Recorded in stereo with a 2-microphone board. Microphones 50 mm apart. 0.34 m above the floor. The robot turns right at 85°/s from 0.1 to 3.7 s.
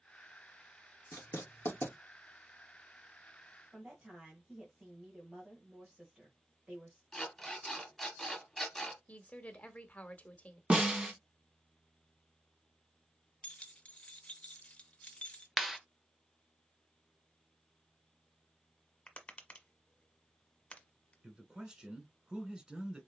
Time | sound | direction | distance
1.1 | writing | 55° left (ahead or behind) | 2.5 m
3.7 | a woman speaking | 25° right (ahead or behind) | 2 m
7.1 | an alarm clock | 5° left (ahead or behind) | 2.5 m
9.1 | a woman speaking | 30° left (ahead or behind) | 1.1 m
10.7 | a snare drum | 20° right (ahead or behind) | 1.2 m
13.4 | keys jangling | 25° left (ahead or behind) | 0.8 m
15.6 | a clap | 5° right (ahead or behind) | 0.9 m
19.1 | tapping | 25° left (ahead or behind) | 1.3 m
21.2 | a man speaking | 20° right (ahead or behind) | 1.6 m